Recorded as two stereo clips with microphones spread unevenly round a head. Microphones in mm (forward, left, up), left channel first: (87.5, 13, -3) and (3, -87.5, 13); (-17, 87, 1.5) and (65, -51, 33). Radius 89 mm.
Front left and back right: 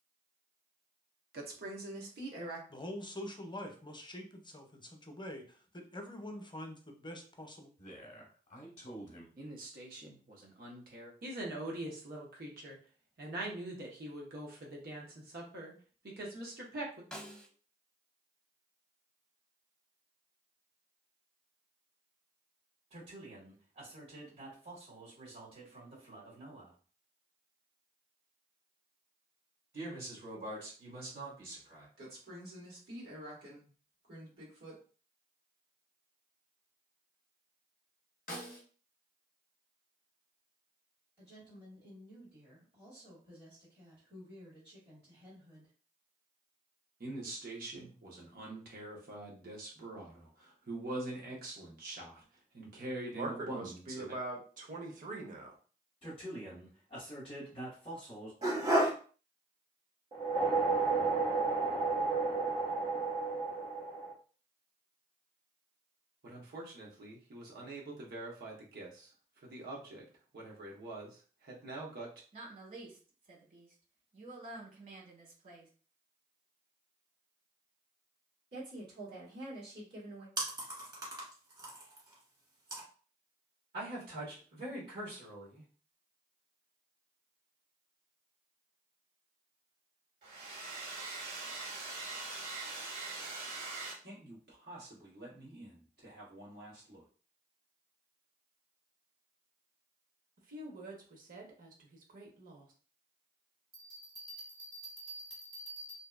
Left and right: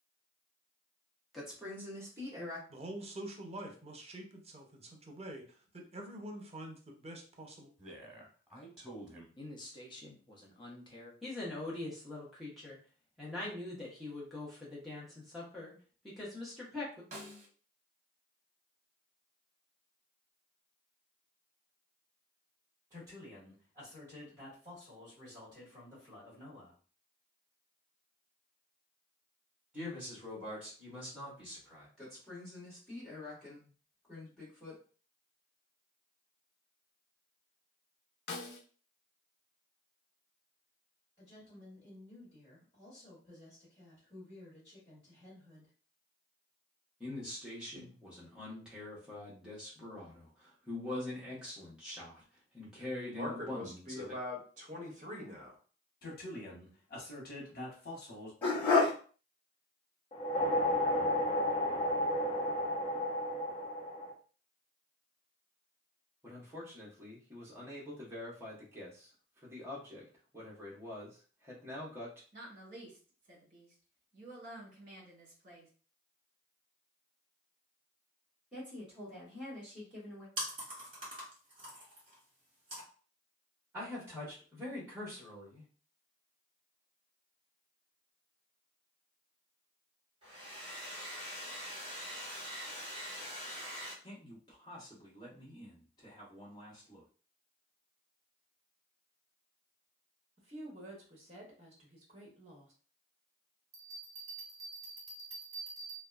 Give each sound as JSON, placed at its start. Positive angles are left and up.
{"t": 1.3, "sound": "a woman speaking", "azimuth_deg": -155, "distance_m": 0.6}
{"t": 2.7, "sound": "a man speaking", "azimuth_deg": -10, "distance_m": 0.6}
{"t": 7.8, "sound": "a man speaking", "azimuth_deg": 20, "distance_m": 0.7}
{"t": 9.4, "sound": "a man speaking", "azimuth_deg": -175, "distance_m": 0.6}
{"t": 11.2, "sound": "a woman speaking", "azimuth_deg": -145, "distance_m": 0.7}
{"t": 17.1, "sound": "a snare drum", "azimuth_deg": -35, "distance_m": 0.6}
{"t": 22.9, "sound": "a man speaking", "azimuth_deg": -135, "distance_m": 1.6}
{"t": 29.7, "sound": "a man speaking", "azimuth_deg": -145, "distance_m": 1.8}
{"t": 32.0, "sound": "a woman speaking", "azimuth_deg": -155, "distance_m": 1.4}
{"t": 38.3, "sound": "a snare drum", "azimuth_deg": 100, "distance_m": 0.6}
{"t": 41.2, "sound": "a woman speaking", "azimuth_deg": -170, "distance_m": 1.9}
{"t": 47.0, "sound": "a man speaking", "azimuth_deg": -145, "distance_m": 0.9}
{"t": 53.1, "sound": "a man speaking", "azimuth_deg": -110, "distance_m": 0.8}
{"t": 56.0, "sound": "a man speaking", "azimuth_deg": 105, "distance_m": 1.0}
{"t": 58.4, "sound": "a dog barking", "azimuth_deg": -150, "distance_m": 1.6}
{"t": 60.1, "sound": "a whoosh", "azimuth_deg": 165, "distance_m": 0.5}
{"t": 66.2, "sound": "a man speaking", "azimuth_deg": -140, "distance_m": 0.8}
{"t": 72.3, "sound": "a woman speaking", "azimuth_deg": -110, "distance_m": 1.2}
{"t": 78.5, "sound": "a woman speaking", "azimuth_deg": -145, "distance_m": 1.4}
{"t": 80.4, "sound": "chewing", "azimuth_deg": -95, "distance_m": 1.2}
{"t": 83.7, "sound": "a man speaking", "azimuth_deg": -140, "distance_m": 1.4}
{"t": 90.2, "sound": "a hair dryer", "azimuth_deg": -125, "distance_m": 1.4}
{"t": 94.0, "sound": "a man speaking", "azimuth_deg": -170, "distance_m": 1.3}
{"t": 100.4, "sound": "a woman speaking", "azimuth_deg": -115, "distance_m": 0.8}
{"t": 103.7, "sound": "a bell", "azimuth_deg": -115, "distance_m": 1.6}